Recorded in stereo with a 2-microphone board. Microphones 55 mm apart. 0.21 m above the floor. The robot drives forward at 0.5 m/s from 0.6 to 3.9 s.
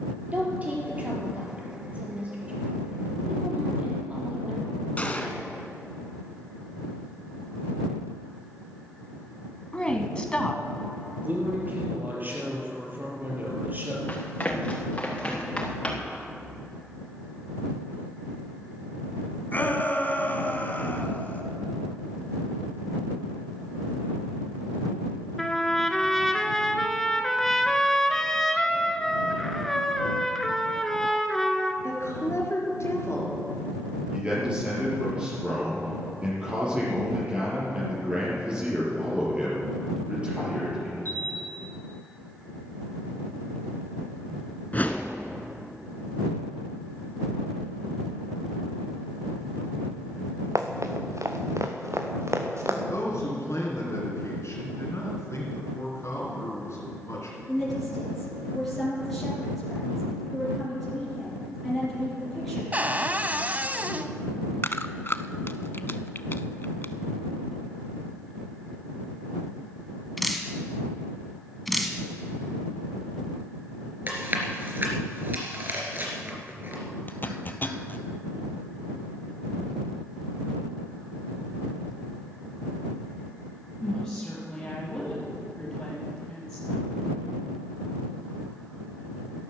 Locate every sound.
0.3 s a woman speaking: 30° right (ahead or behind), 4 m; by 4.8 s 20° right (ahead or behind), 5.5 m
5.0 s a gunshot: 30° left (ahead or behind), 1.3 m
9.7 s a woman speaking: 20° left (ahead or behind), 1.4 m
11.1 s a man speaking: 35° right (ahead or behind), 4.5 m
14.1 s running footsteps: 30° left (ahead or behind), 4 m; by 16.2 s 20° left (ahead or behind), 5.5 m
19.5 s a shout: 35° left (ahead or behind), 1.8 m
25.4 s a trumpet: 5° left (ahead or behind), 1.1 m
31.8 s a woman speaking: 55° left (ahead or behind), 4 m
34.1 s a man speaking: 20° right (ahead or behind), 5 m
41.0 s a chime: 35° left (ahead or behind), 6 m
44.7 s a whoosh: 30° left (ahead or behind), 1.2 m
50.5 s running footsteps: 70° right (ahead or behind), 1.5 m; by 52.8 s 55° right (ahead or behind), 2.5 m
52.9 s a man speaking: 60° left (ahead or behind), 3 m
57.5 s a woman speaking: 5° left (ahead or behind), 3.5 m
62.7 s a cupboard door: 30° right (ahead or behind), 0.7 m
64.6 s chewing: 45° left (ahead or behind), 0.5 m
70.2 s dripping: centre (ahead or behind), 1.6 m
74.1 s chewing: 40° right (ahead or behind), 3 m
77.1 s a zipper: 40° left (ahead or behind), 1.1 m
83.8 s a woman speaking: 15° left (ahead or behind), 4.5 m